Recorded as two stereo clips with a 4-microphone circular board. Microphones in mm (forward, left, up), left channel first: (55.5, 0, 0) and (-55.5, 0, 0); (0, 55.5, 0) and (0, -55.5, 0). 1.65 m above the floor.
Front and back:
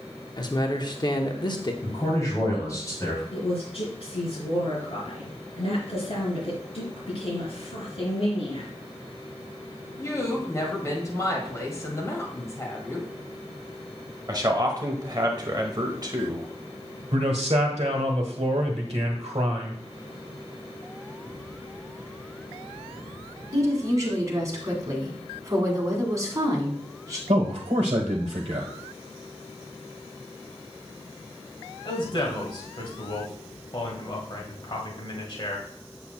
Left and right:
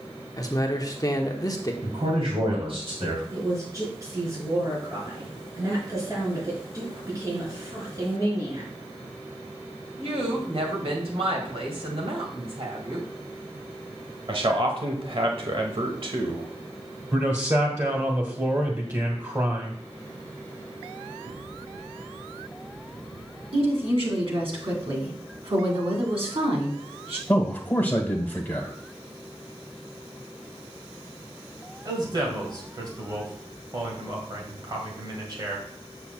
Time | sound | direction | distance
0.4 | a man speaking | 40° left | 0.8 m
1.8 | a man speaking | 60° right | 2.5 m
3.3 | a woman speaking | 30° right | 3.5 m
10.0 | a woman speaking | 65° right | 2 m
14.3 | a man speaking | 125° right | 1.0 m
17.1 | a man speaking | 150° right | 1.4 m
23.5 | a woman speaking | 120° right | 2 m
27.3 | a man speaking | 165° left | 1.0 m
31.9 | a man speaking | 40° right | 1.6 m